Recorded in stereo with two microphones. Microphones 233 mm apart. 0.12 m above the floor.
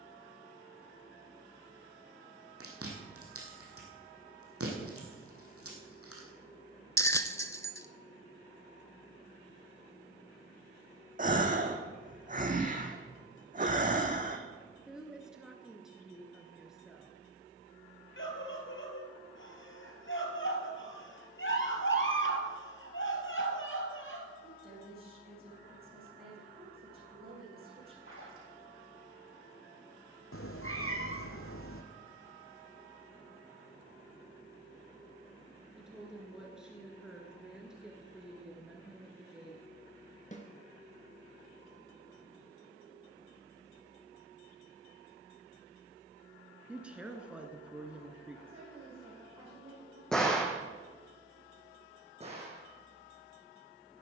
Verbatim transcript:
Who is talking to you of yourself? Dervish, que Dieu Christmas baby. Such a glowing description. You told him what she had her grand gift for you had met him at the gate. You terrified the poor young freak. Certainly, sir. I shall make it.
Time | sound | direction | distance
2.6 | chewing | 75° right (ahead or behind) | 3 m
7.0 | a bell | 15° left (ahead or behind) | 0.5 m
11.2 | a gasp | 35° right (ahead or behind) | 1.3 m
14.9 | a woman speaking | 5° right (ahead or behind) | 1.3 m
18.2 | a scream | 60° left (ahead or behind) | 2.0 m
24.4 | a woman speaking | 40° right (ahead or behind) | 6 m
28.0 | a splash | 65° left (ahead or behind) | 6 m
30.3 | a cat meowing | 70° left (ahead or behind) | 1.1 m
35.8 | a woman speaking | 5° right (ahead or behind) | 1.6 m
40.3 | a snare drum | 30° left (ahead or behind) | 1.4 m
46.7 | a woman speaking | 5° right (ahead or behind) | 1.2 m
48.5 | a woman speaking | 25° right (ahead or behind) | 6 m
50.1 | a gunshot | centre (ahead or behind) | 1.7 m
52.2 | a gunshot | 25° right (ahead or behind) | 2.5 m